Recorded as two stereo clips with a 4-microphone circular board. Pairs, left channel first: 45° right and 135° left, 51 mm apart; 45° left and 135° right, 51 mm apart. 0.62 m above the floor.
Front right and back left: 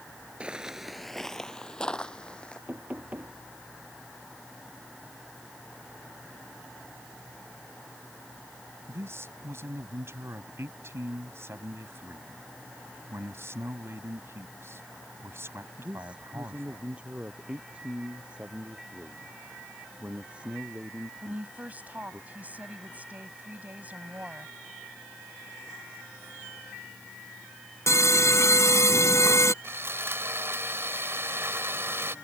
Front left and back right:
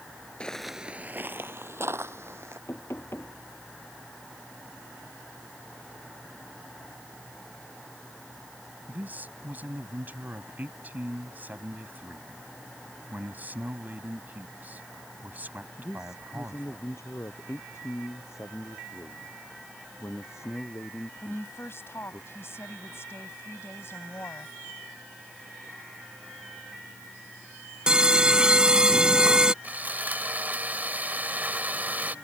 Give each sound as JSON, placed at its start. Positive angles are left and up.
{"t": 0.4, "sound": "footsteps", "azimuth_deg": 90}
{"t": 2.7, "sound": "knocking", "azimuth_deg": 75}
{"t": 8.9, "sound": "a man speaking", "azimuth_deg": 170}
{"t": 15.8, "sound": "a man speaking", "azimuth_deg": 65}
{"t": 21.2, "sound": "a woman speaking", "azimuth_deg": 75}
{"t": 27.9, "sound": "an alarm", "azimuth_deg": -65}
{"t": 29.6, "sound": "sawing", "azimuth_deg": 170}